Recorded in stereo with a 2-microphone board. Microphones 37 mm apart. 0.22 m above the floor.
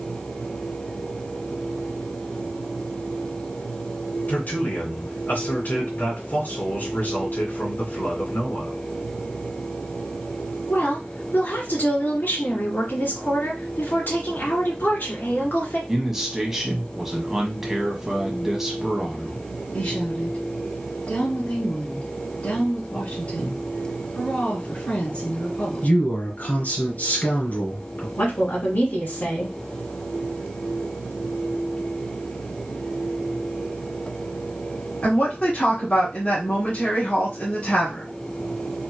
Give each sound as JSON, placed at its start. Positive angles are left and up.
{"t": 4.3, "sound": "a man speaking", "side_deg": 55, "distance_m": 2.5}
{"t": 10.7, "sound": "a woman speaking", "side_deg": 65, "distance_m": 2.5}
{"t": 15.9, "sound": "a man speaking", "side_deg": -10, "distance_m": 1.6}
{"t": 19.7, "sound": "a woman speaking", "side_deg": 40, "distance_m": 2.5}
{"t": 25.8, "sound": "a man speaking", "side_deg": 45, "distance_m": 3.0}
{"t": 28.2, "sound": "a woman speaking", "side_deg": 60, "distance_m": 2.5}
{"t": 35.0, "sound": "a woman speaking", "side_deg": 35, "distance_m": 2.5}